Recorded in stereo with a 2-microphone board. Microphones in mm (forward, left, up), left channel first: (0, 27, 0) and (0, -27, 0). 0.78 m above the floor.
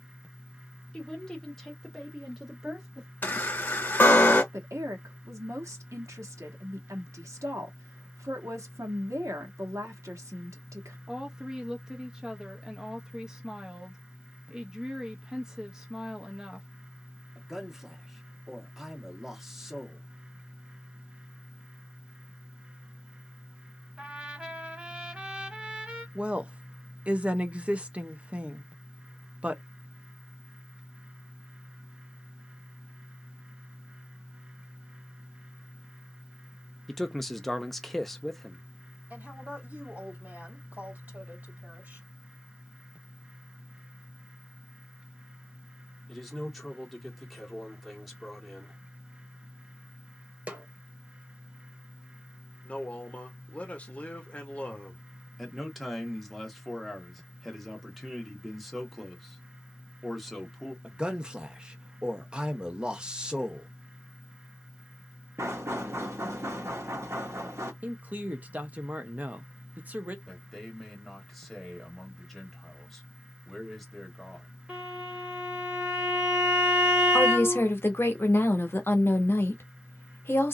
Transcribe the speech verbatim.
He wouldn't even take the baby into the birth with... But Eric was most interested in the empty stall, for it was from there the laughter seemed to come. All three looked at each other, and all three smiled. A dreary, pensive smile enough. A gun flash, or I'm a lost soul. Wealth is an existing thing, but he took Missus Darling's kiss with him. And how about you, old man? Called Toto to Parrish. It is no trouble to get the kettle and things brought in. No, Alma, let us live and love. At no time these last four hours had his opportunity been so close, or so poor. A gun flash, or I'm a lost soul. It became clear to Doctor Martineau that Sir Richard... That they may not say among the Gentiles, where is their God? Argius heard of the great renown of the unknown knight. He also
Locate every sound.
0.9 s a woman speaking: 15° left (ahead or behind), 1.1 m; by 3.1 s 10° right (ahead or behind), 2.0 m
3.2 s a chime: 35° left (ahead or behind), 0.9 m
4.5 s a woman speaking: 70° right (ahead or behind), 1.0 m
11.1 s a woman speaking: 10° right (ahead or behind), 0.5 m
17.4 s a man speaking: 5° right (ahead or behind), 1.4 m
24.0 s a trumpet: 20° right (ahead or behind), 0.8 m
26.1 s a woman speaking: 25° right (ahead or behind), 0.6 m
36.9 s a man speaking: 5° left (ahead or behind), 0.5 m
39.1 s a woman speaking: 35° right (ahead or behind), 2 m
46.1 s a man speaking: centre (ahead or behind), 1.5 m
50.5 s a snare drum: 30° right (ahead or behind), 0.7 m
52.6 s a man speaking: 25° left (ahead or behind), 0.9 m
55.4 s a man speaking: centre (ahead or behind), 1.2 m
60.8 s a man speaking: 15° right (ahead or behind), 0.7 m
65.4 s knocking: 60° right (ahead or behind), 0.9 m
67.8 s a man speaking: 30° right (ahead or behind), 0.6 m
70.3 s a man speaking: centre (ahead or behind), 1.1 m
74.7 s a violin: 25° right (ahead or behind), 1.7 m
77.1 s a woman speaking: 50° left (ahead or behind), 0.8 m